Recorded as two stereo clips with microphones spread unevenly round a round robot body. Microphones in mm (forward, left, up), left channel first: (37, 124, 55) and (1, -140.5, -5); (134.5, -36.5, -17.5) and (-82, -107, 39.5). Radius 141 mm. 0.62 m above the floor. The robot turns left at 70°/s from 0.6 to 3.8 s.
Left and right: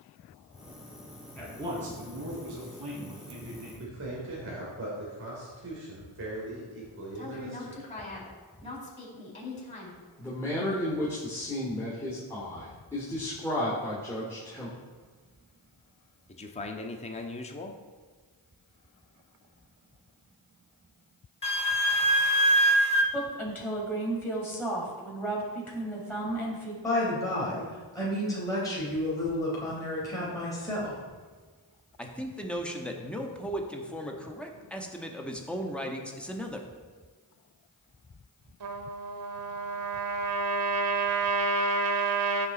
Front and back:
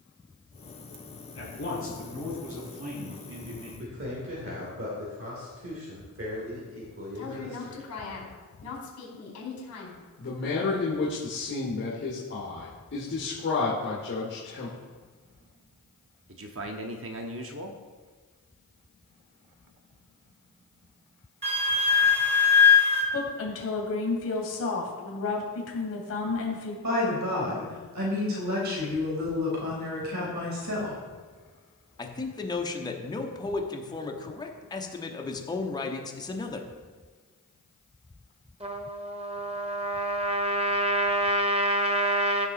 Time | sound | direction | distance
1.4 | a man speaking | straight ahead | 5.5 m
3.8 | a man speaking | 130° right | 2.5 m
7.2 | a woman speaking | 15° left | 4.5 m
10.2 | a man speaking | 5° right | 2 m
16.3 | a man speaking | 155° left | 0.9 m
21.4 | a flute | 140° left | 0.8 m
23.1 | a woman speaking | 5° right | 3.5 m
26.8 | a woman speaking | 165° left | 3.5 m
32.0 | a man speaking | 20° right | 1.2 m
38.6 | a trumpet | 95° right | 1.2 m